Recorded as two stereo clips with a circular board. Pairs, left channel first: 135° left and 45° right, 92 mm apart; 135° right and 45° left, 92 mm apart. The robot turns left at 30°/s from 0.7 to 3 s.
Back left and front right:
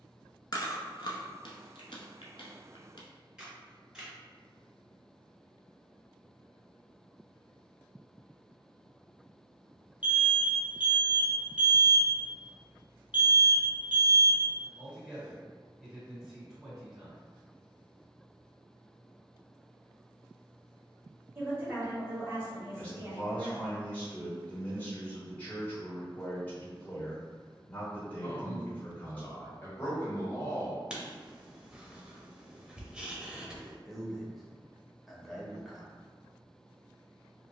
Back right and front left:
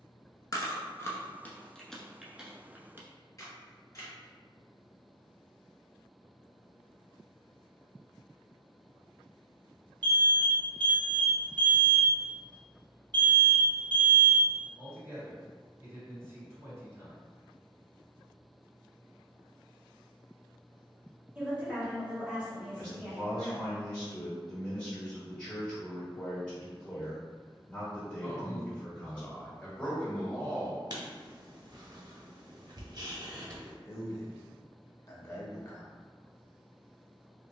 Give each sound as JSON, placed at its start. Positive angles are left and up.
{"t": 0.5, "sound": "chewing", "azimuth_deg": 175, "distance_m": 0.7}
{"t": 3.4, "sound": "a camera shutter", "azimuth_deg": -120, "distance_m": 1.5}
{"t": 10.0, "sound": "an alarm", "azimuth_deg": -90, "distance_m": 0.9}
{"t": 14.8, "sound": "a man speaking", "azimuth_deg": 35, "distance_m": 1.6}
{"t": 21.4, "sound": "a woman speaking", "azimuth_deg": -20, "distance_m": 1.5}
{"t": 22.8, "sound": "a man speaking", "azimuth_deg": 175, "distance_m": 1.1}
{"t": 28.2, "sound": "a man speaking", "azimuth_deg": 160, "distance_m": 1.4}
{"t": 30.9, "sound": "writing", "azimuth_deg": 35, "distance_m": 0.6}
{"t": 33.9, "sound": "a man speaking", "azimuth_deg": -135, "distance_m": 0.9}